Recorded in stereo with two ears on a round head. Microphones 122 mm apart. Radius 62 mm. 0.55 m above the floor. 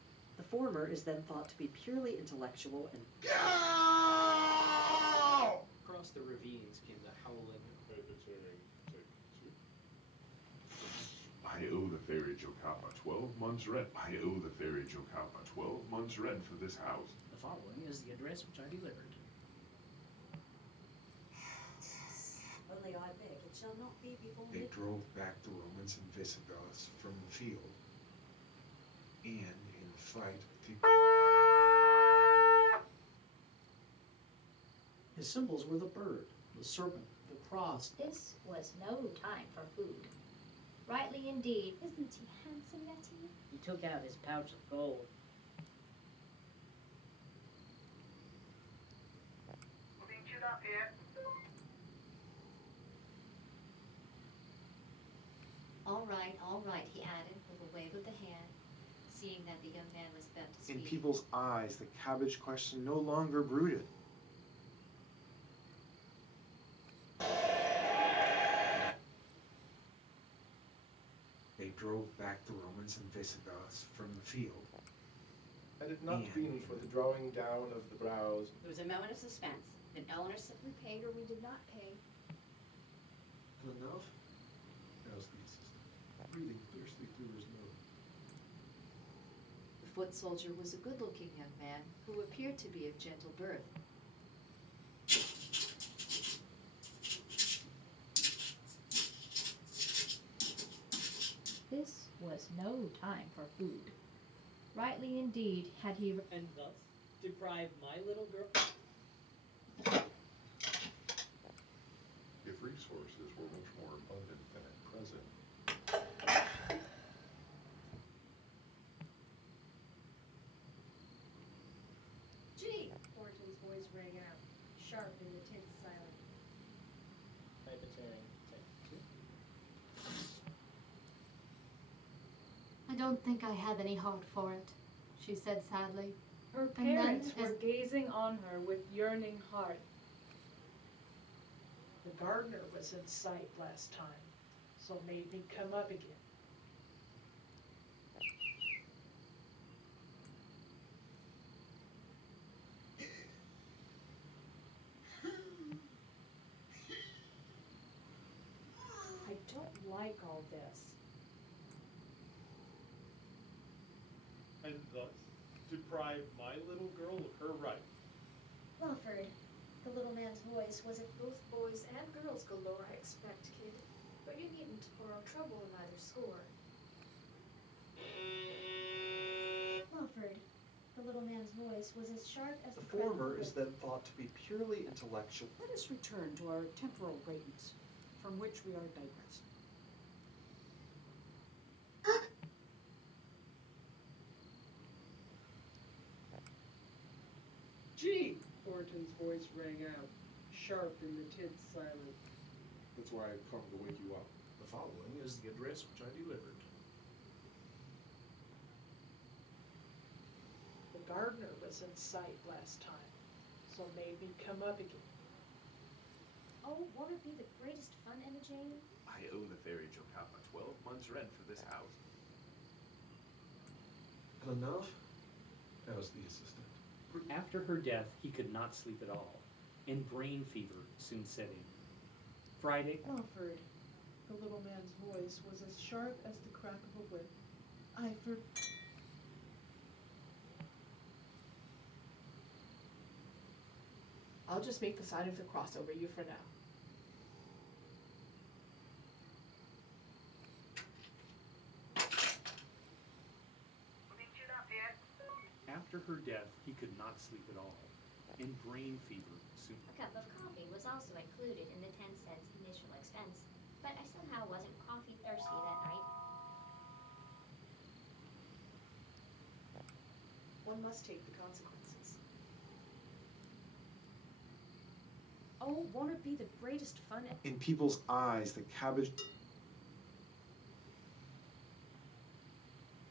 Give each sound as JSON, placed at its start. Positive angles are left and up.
{"t": 0.4, "sound": "a man speaking", "side_deg": -5, "distance_m": 0.6}
{"t": 3.2, "sound": "a scream", "side_deg": 25, "distance_m": 1.2}
{"t": 5.8, "sound": "a man speaking", "side_deg": 50, "distance_m": 1.3}
{"t": 7.9, "sound": "tearing paper", "side_deg": 45, "distance_m": 1.1}
{"t": 11.4, "sound": "a man speaking", "side_deg": 55, "distance_m": 1.5}
{"t": 13.9, "sound": "a man speaking", "side_deg": 50, "distance_m": 2.0}
{"t": 17.3, "sound": "a man speaking", "side_deg": 40, "distance_m": 1.0}
{"t": 21.3, "sound": "whispering", "side_deg": 65, "distance_m": 3.0}
{"t": 22.7, "sound": "a woman speaking", "side_deg": 65, "distance_m": 2.5}
{"t": 24.5, "sound": "a man speaking", "side_deg": 65, "distance_m": 2.5}
{"t": 30.8, "sound": "a trumpet", "side_deg": 20, "distance_m": 0.6}
{"t": 35.2, "sound": "a man speaking", "side_deg": 0, "distance_m": 1.3}
{"t": 38.0, "sound": "a woman speaking", "side_deg": -10, "distance_m": 1.1}
{"t": 41.8, "sound": "a woman speaking", "side_deg": -25, "distance_m": 0.8}
{"t": 43.5, "sound": "a man speaking", "side_deg": -25, "distance_m": 0.7}
{"t": 50.0, "sound": "a man speaking", "side_deg": 60, "distance_m": 1.8}
{"t": 55.9, "sound": "a woman speaking", "side_deg": 55, "distance_m": 1.7}
{"t": 60.7, "sound": "a man speaking", "side_deg": 10, "distance_m": 0.6}
{"t": 67.2, "sound": "a shout", "side_deg": 20, "distance_m": 0.9}
{"t": 71.6, "sound": "a man speaking", "side_deg": 35, "distance_m": 1.3}
{"t": 75.8, "sound": "a man speaking", "side_deg": 60, "distance_m": 1.9}
{"t": 78.6, "sound": "a woman speaking", "side_deg": 65, "distance_m": 2.0}
{"t": 80.6, "sound": "a woman speaking", "side_deg": 65, "distance_m": 2.5}
{"t": 83.6, "sound": "a man speaking", "side_deg": 60, "distance_m": 1.9}
{"t": 89.8, "sound": "a woman speaking", "side_deg": 20, "distance_m": 1.4}
{"t": 95.1, "sound": "writing", "side_deg": 60, "distance_m": 1.2}
{"t": 101.7, "sound": "a woman speaking", "side_deg": -30, "distance_m": 0.9}
{"t": 106.3, "sound": "a woman speaking", "side_deg": 40, "distance_m": 1.5}
{"t": 108.5, "sound": "a crack", "side_deg": 75, "distance_m": 2.5}
{"t": 112.4, "sound": "a man speaking", "side_deg": 60, "distance_m": 1.9}
{"t": 115.7, "sound": "a sneeze", "side_deg": -10, "distance_m": 1.2}
{"t": 122.6, "sound": "a woman speaking", "side_deg": 75, "distance_m": 2.5}
{"t": 127.7, "sound": "tearing paper", "side_deg": 30, "distance_m": 0.6}
{"t": 132.9, "sound": "a woman speaking", "side_deg": -10, "distance_m": 1.4}
{"t": 136.5, "sound": "a woman speaking", "side_deg": -25, "distance_m": 0.8}
{"t": 142.0, "sound": "a woman speaking", "side_deg": 60, "distance_m": 2.5}
{"t": 148.2, "sound": "a bird", "side_deg": 40, "distance_m": 0.9}
{"t": 153.0, "sound": "a gasp", "side_deg": 30, "distance_m": 1.5}
{"t": 159.2, "sound": "a woman speaking", "side_deg": 65, "distance_m": 3.0}
{"t": 164.6, "sound": "a woman speaking", "side_deg": 20, "distance_m": 0.9}
{"t": 168.8, "sound": "a woman speaking", "side_deg": 70, "distance_m": 2.0}
{"t": 171.1, "sound": "a woman speaking", "side_deg": 60, "distance_m": 2.5}
{"t": 178.0, "sound": "a violin", "side_deg": 55, "distance_m": 0.9}
{"t": 179.9, "sound": "a woman speaking", "side_deg": 75, "distance_m": 2.5}
{"t": 182.8, "sound": "a man speaking", "side_deg": 25, "distance_m": 1.2}
{"t": 185.6, "sound": "a woman speaking", "side_deg": -25, "distance_m": 0.7}
{"t": 192.0, "sound": "a gasp", "side_deg": -35, "distance_m": 0.8}
{"t": 198.0, "sound": "a woman speaking", "side_deg": 70, "distance_m": 2.0}
{"t": 202.9, "sound": "a man speaking", "side_deg": 55, "distance_m": 2.5}
{"t": 204.6, "sound": "a man speaking", "side_deg": -5, "distance_m": 0.9}
{"t": 210.9, "sound": "a woman speaking", "side_deg": 50, "distance_m": 2.0}
{"t": 216.6, "sound": "a woman speaking", "side_deg": 40, "distance_m": 1.1}
{"t": 219.1, "sound": "a man speaking", "side_deg": 25, "distance_m": 1.0}
{"t": 224.4, "sound": "a man speaking", "side_deg": 15, "distance_m": 1.3}
{"t": 227.3, "sound": "a man speaking", "side_deg": 40, "distance_m": 1.0}
{"t": 233.1, "sound": "a woman speaking", "side_deg": 25, "distance_m": 1.1}
{"t": 238.6, "sound": "a clink", "side_deg": 75, "distance_m": 2.5}
{"t": 244.5, "sound": "a woman speaking", "side_deg": 70, "distance_m": 2.5}
{"t": 250.8, "sound": "crushing", "side_deg": 85, "distance_m": 3.0}
{"t": 254.1, "sound": "a man speaking", "side_deg": -20, "distance_m": 0.7}
{"t": 255.7, "sound": "a man speaking", "side_deg": 20, "distance_m": 0.6}
{"t": 259.9, "sound": "a woman speaking", "side_deg": 55, "distance_m": 1.9}
{"t": 265.2, "sound": "a chime", "side_deg": 60, "distance_m": 1.0}
{"t": 270.6, "sound": "a woman speaking", "side_deg": 65, "distance_m": 3.0}
{"t": 275.6, "sound": "a woman speaking", "side_deg": 5, "distance_m": 0.8}
{"t": 277.4, "sound": "a man speaking", "side_deg": 5, "distance_m": 0.6}
{"t": 279.2, "sound": "dishes clattering", "side_deg": 65, "distance_m": 1.7}